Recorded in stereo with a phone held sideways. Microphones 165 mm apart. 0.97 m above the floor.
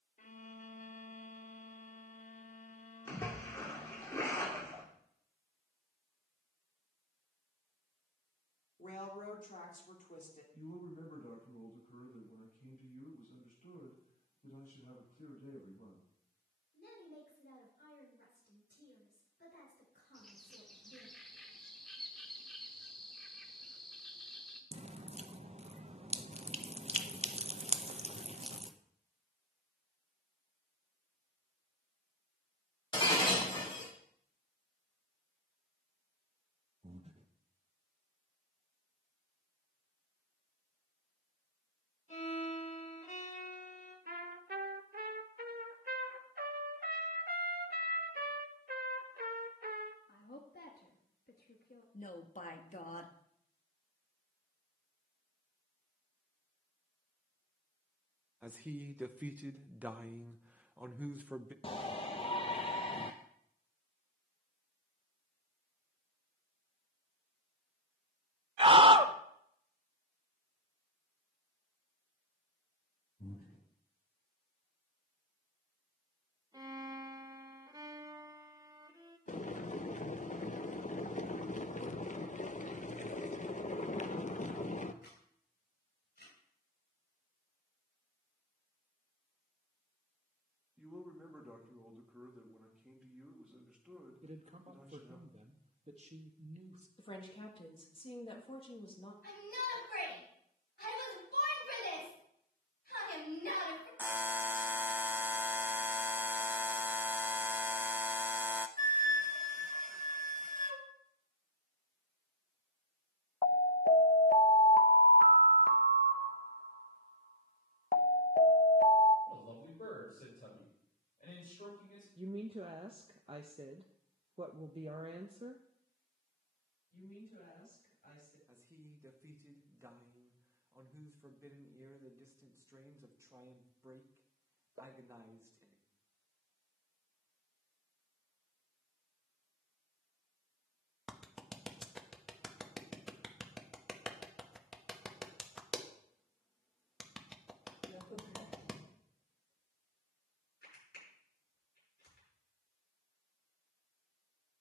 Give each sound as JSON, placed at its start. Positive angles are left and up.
{"t": 0.2, "sound": "a violin", "side_deg": 50, "distance_m": 0.6}
{"t": 3.1, "sound": "a splash", "side_deg": 15, "distance_m": 2.5}
{"t": 8.8, "sound": "a woman speaking", "side_deg": 50, "distance_m": 2.5}
{"t": 10.5, "sound": "a man speaking", "side_deg": 55, "distance_m": 6.0}
{"t": 16.7, "sound": "a woman speaking", "side_deg": 75, "distance_m": 3.0}
{"t": 20.1, "sound": "a bird", "side_deg": 5, "distance_m": 1.5}
{"t": 24.7, "sound": "dripping", "side_deg": -40, "distance_m": 0.6}
{"t": 32.9, "sound": "breaking glass", "side_deg": 30, "distance_m": 4.5}
{"t": 36.8, "sound": "breathing", "side_deg": -40, "distance_m": 0.8}
{"t": 42.1, "sound": "a violin", "side_deg": 45, "distance_m": 1.2}
{"t": 44.1, "sound": "a trumpet", "side_deg": -65, "distance_m": 1.0}
{"t": 50.1, "sound": "a woman speaking", "side_deg": 70, "distance_m": 1.4}
{"t": 51.9, "sound": "a woman speaking", "side_deg": 50, "distance_m": 1.1}
{"t": 58.4, "sound": "a man speaking", "side_deg": -10, "distance_m": 0.5}
{"t": 61.6, "sound": "a shout", "side_deg": 35, "distance_m": 0.5}
{"t": 68.6, "sound": "a scream", "side_deg": -35, "distance_m": 0.6}
{"t": 73.2, "sound": "breathing", "side_deg": 70, "distance_m": 6.5}
{"t": 76.5, "sound": "a violin", "side_deg": -20, "distance_m": 0.7}
{"t": 79.3, "sound": "boiling", "side_deg": 50, "distance_m": 0.5}
{"t": 85.0, "sound": "a camera shutter", "side_deg": 90, "distance_m": 3.0}
{"t": 90.8, "sound": "a man speaking", "side_deg": -5, "distance_m": 1.9}
{"t": 94.2, "sound": "a man speaking", "side_deg": -40, "distance_m": 0.9}
{"t": 97.0, "sound": "a woman speaking", "side_deg": 30, "distance_m": 1.7}
{"t": 99.2, "sound": "a shout", "side_deg": 70, "distance_m": 6.5}
{"t": 104.0, "sound": "a buzzer", "side_deg": -10, "distance_m": 0.5}
{"t": 108.8, "sound": "a flute", "side_deg": -50, "distance_m": 1.0}
{"t": 113.4, "sound": "an alarm", "side_deg": 60, "distance_m": 0.7}
{"t": 119.3, "sound": "a man speaking", "side_deg": 55, "distance_m": 4.5}
{"t": 122.2, "sound": "a woman speaking", "side_deg": -35, "distance_m": 0.6}
{"t": 126.9, "sound": "a woman speaking", "side_deg": 60, "distance_m": 4.5}
{"t": 128.5, "sound": "a man speaking", "side_deg": -15, "distance_m": 1.4}
{"t": 134.8, "sound": "a pop", "side_deg": -65, "distance_m": 0.7}
{"t": 141.1, "sound": "a clap", "side_deg": 0, "distance_m": 0.8}
{"t": 147.9, "sound": "a crack", "side_deg": 90, "distance_m": 7.5}